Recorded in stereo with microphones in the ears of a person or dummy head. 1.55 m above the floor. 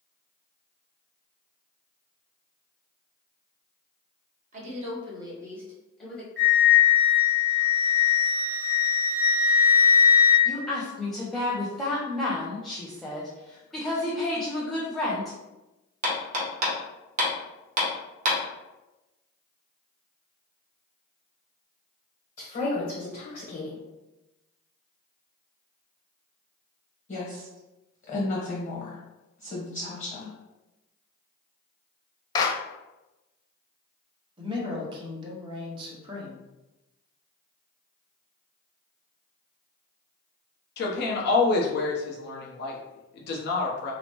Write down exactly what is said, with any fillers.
I did it openly, at least, and with a... You asked me to bear with that man, she said, because he paid you a good rent. Its fragrance was intoxicating. Yes, and nothing more, said Natasha. The mineral kingdom reigned supreme. Chopin always wears his learning lightly. It does not oppress.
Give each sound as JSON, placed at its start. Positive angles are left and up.
{"t": 4.5, "sound": "a woman speaking", "side_deg": -50, "distance_m": 1.0}
{"t": 6.4, "sound": "a flute", "side_deg": -60, "distance_m": 0.9}
{"t": 10.4, "sound": "a woman speaking", "side_deg": 5, "distance_m": 0.5}
{"t": 16.0, "sound": "hammering", "side_deg": -45, "distance_m": 0.8}
{"t": 22.4, "sound": "a woman speaking", "side_deg": 45, "distance_m": 1.0}
{"t": 27.1, "sound": "a woman speaking", "side_deg": 40, "distance_m": 1.0}
{"t": 32.4, "sound": "a clap", "side_deg": 25, "distance_m": 0.6}
{"t": 34.4, "sound": "a man speaking", "side_deg": -35, "distance_m": 0.9}
{"t": 40.8, "sound": "a woman speaking", "side_deg": 65, "distance_m": 0.8}